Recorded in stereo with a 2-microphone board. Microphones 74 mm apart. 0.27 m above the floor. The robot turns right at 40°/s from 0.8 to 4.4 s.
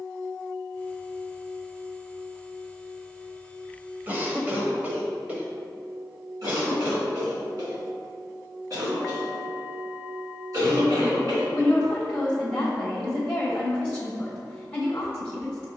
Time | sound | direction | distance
4.1 | a cough | 25° right (ahead or behind) | 1.0 m
6.4 | a cough | 50° right (ahead or behind) | 1.8 m
11.5 | a woman speaking | 15° left (ahead or behind) | 0.9 m